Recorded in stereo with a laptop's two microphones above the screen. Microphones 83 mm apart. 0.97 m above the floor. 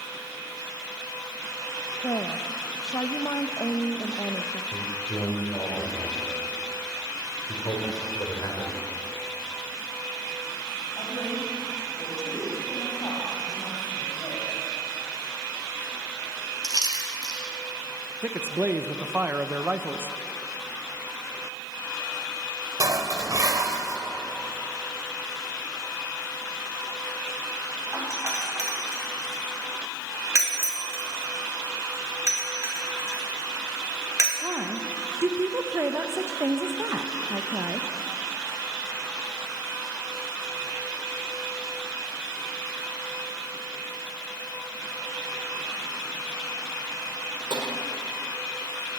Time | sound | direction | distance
2.0 | a woman speaking | 45° left (ahead or behind) | 1.0 m
4.7 | a man speaking | 50° left (ahead or behind) | 4.5 m
11.0 | a woman speaking | 55° left (ahead or behind) | 5.5 m
16.6 | a splash | 45° right (ahead or behind) | 4 m
18.2 | a man speaking | 25° right (ahead or behind) | 0.8 m
22.8 | dishes clattering | 45° right (ahead or behind) | 2.5 m
27.9 | a doorbell | 35° right (ahead or behind) | 4.5 m
34.4 | a woman speaking | 30° right (ahead or behind) | 0.9 m
47.5 | tapping | 75° right (ahead or behind) | 3.5 m